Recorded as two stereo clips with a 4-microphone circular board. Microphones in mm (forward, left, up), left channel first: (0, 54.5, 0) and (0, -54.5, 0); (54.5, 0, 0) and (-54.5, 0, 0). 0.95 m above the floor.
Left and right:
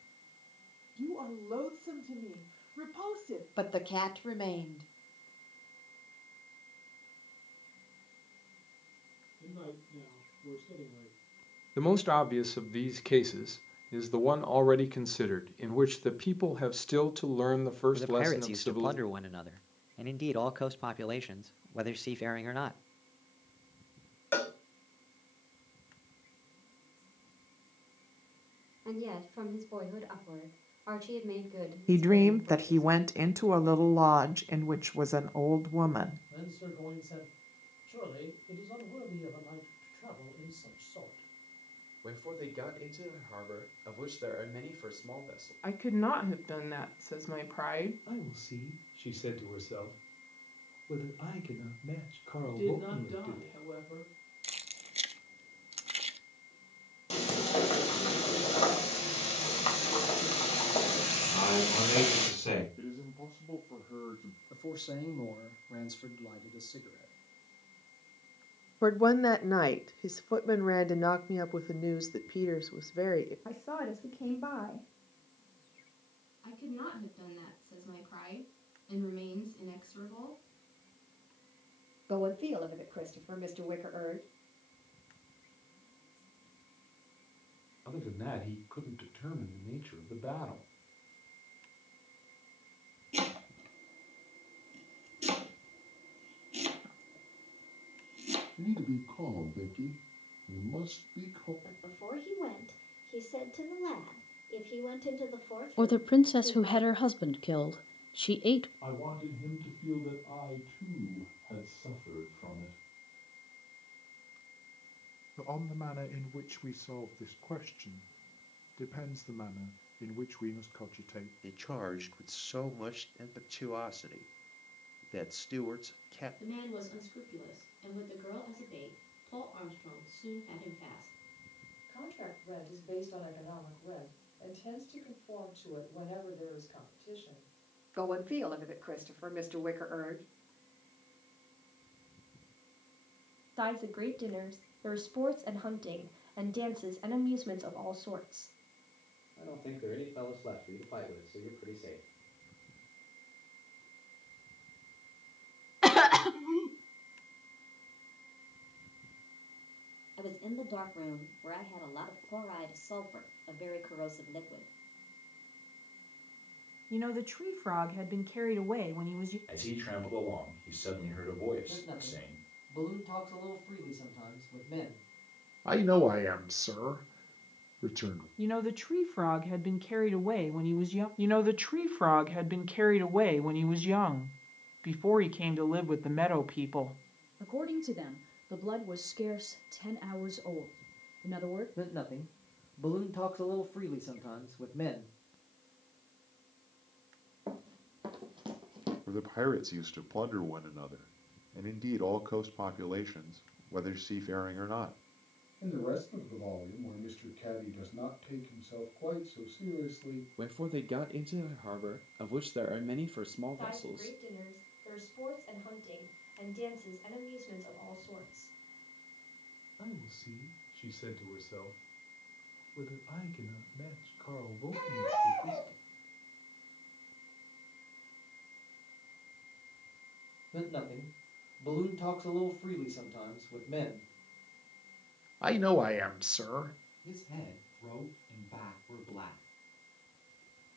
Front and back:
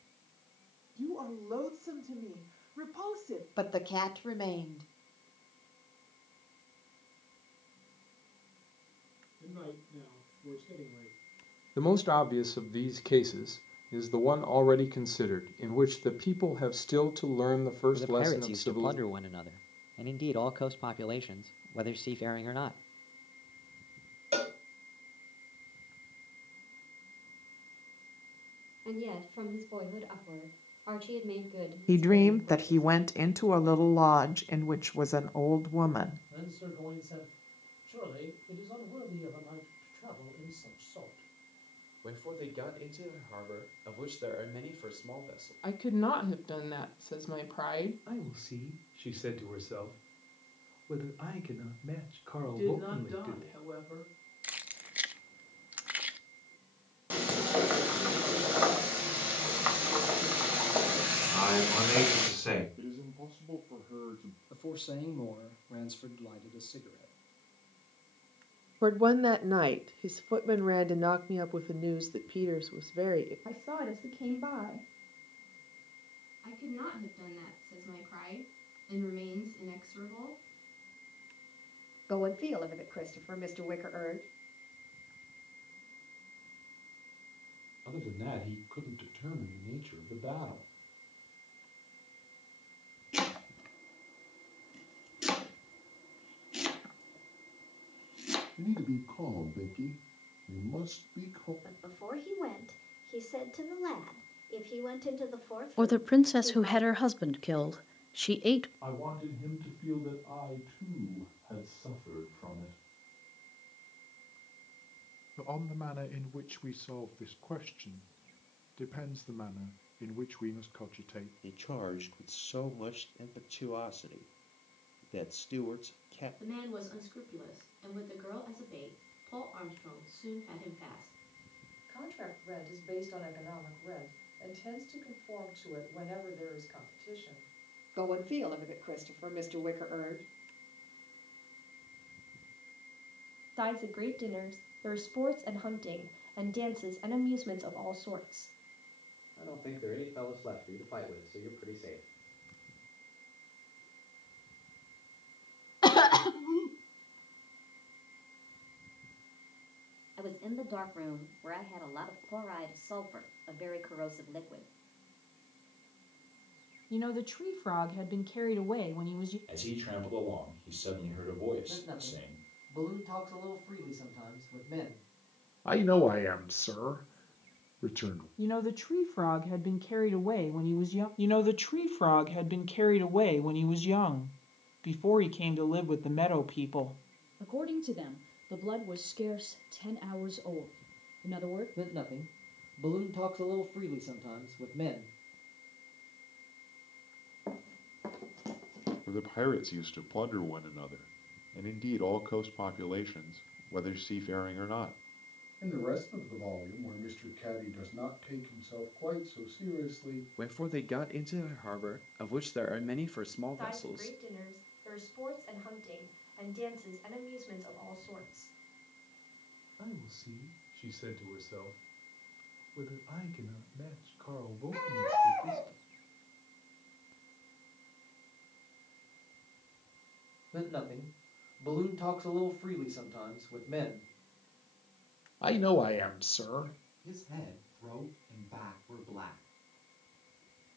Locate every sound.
1.0 s a woman speaking: 125° right, 3 m
3.6 s a woman speaking: 50° left, 1.4 m
9.4 s a man speaking: 85° left, 10 m
11.8 s a man speaking: 10° left, 0.9 m
17.9 s a man speaking: straight ahead, 0.6 m
24.3 s a cowbell: 160° left, 1.5 m
28.9 s a woman speaking: 145° right, 3 m
31.9 s a woman speaking: 45° right, 0.6 m
36.3 s a man speaking: 130° left, 6 m
42.0 s a man speaking: 140° right, 3 m
45.6 s a woman speaking: 30° left, 1.3 m
48.1 s a man speaking: 105° left, 3.5 m
52.5 s a woman speaking: 105° left, 7 m
54.4 s keys jangling: 105° right, 0.6 m
57.1 s frying: 105° left, 4 m
61.3 s a man speaking: 95° left, 7.5 m
62.8 s a man speaking: 155° left, 1.5 m
64.5 s a man speaking: 40° left, 1.7 m
68.8 s a woman speaking: 145° left, 0.7 m
73.5 s a woman speaking: 145° left, 1.1 m
76.4 s a woman speaking: 130° left, 8.5 m
82.1 s a woman speaking: 80° right, 1.5 m
87.8 s a man speaking: 165° left, 4 m
93.1 s chopping: 95° right, 1.4 m
98.6 s a man speaking: 120° right, 2 m
101.6 s a woman speaking: 90° left, 4 m
105.8 s a woman speaking: 90° left, 0.5 m
108.8 s a man speaking: 100° left, 6.5 m
115.4 s a man speaking: 60° left, 0.9 m
121.4 s a man speaking: straight ahead, 1.0 m
126.4 s a woman speaking: 100° left, 9 m
131.9 s a woman speaking: 90° left, 6 m
138.0 s a woman speaking: 165° right, 2.5 m
143.6 s a woman speaking: 135° right, 2 m
149.4 s a man speaking: 65° left, 2.5 m
155.8 s a cough: 5° right, 0.8 m
160.2 s a woman speaking: 105° left, 2.5 m
166.9 s a woman speaking: 30° right, 1.2 m
169.5 s a man speaking: 165° left, 5 m
171.7 s a man speaking: 125° left, 8.5 m
175.7 s a man speaking: 55° right, 1.0 m
178.4 s a woman speaking: 5° right, 0.7 m
181.2 s a woman speaking: 10° right, 0.9 m
187.4 s a woman speaking: 140° right, 1.7 m
191.8 s a man speaking: 160° left, 1.4 m
197.5 s running footsteps: 120° right, 1.4 m; by 199.0 s 125° right, 2.5 m
199.1 s a man speaking: 40° right, 1.1 m
205.6 s a man speaking: 85° left, 7 m
210.4 s a man speaking: 85° right, 0.7 m
213.6 s a woman speaking: 95° left, 7 m
219.8 s a man speaking: 130° left, 3.5 m
224.7 s a baby crying: 110° left, 7.5 m
230.5 s a man speaking: 100° left, 6 m
235.4 s a man speaking: 10° right, 1.2 m
237.0 s a man speaking: 125° left, 9 m